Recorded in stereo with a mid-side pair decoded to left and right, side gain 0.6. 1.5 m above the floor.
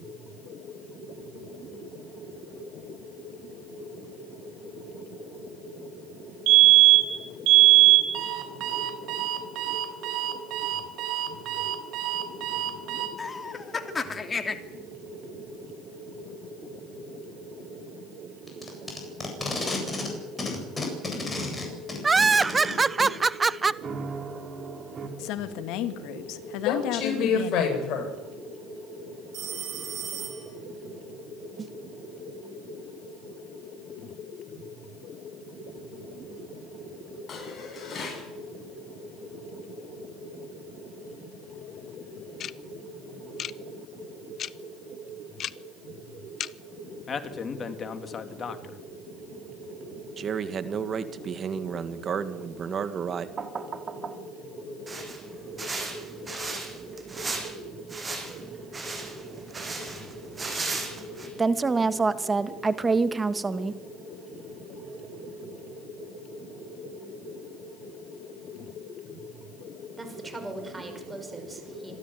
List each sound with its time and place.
6.5 s a fire alarm: 70° right, 5 m
8.1 s an alarm clock: 65° right, 3.5 m
13.2 s laughter: 25° left, 3 m
18.5 s tape being pulled: 15° left, 8 m
22.0 s laughter: 20° right, 1.0 m
23.8 s a piano: 35° right, 4.5 m
25.2 s a woman speaking: 70° left, 2 m
26.6 s a woman speaking: 60° left, 8.5 m
29.3 s a phone ringing: 55° right, 6.5 m
31.6 s a snare drum: 30° right, 0.8 m
37.3 s dishes clattering: 40° left, 9 m
42.4 s ticking: 45° left, 0.7 m
47.1 s a man speaking: 35° left, 2.5 m
50.2 s a man speaking: 40° right, 2 m
53.4 s knocking: 35° right, 2 m
54.9 s footsteps: 20° right, 5.5 m
61.4 s a woman speaking: 20° right, 1.5 m
70.0 s a woman speaking: 15° right, 6 m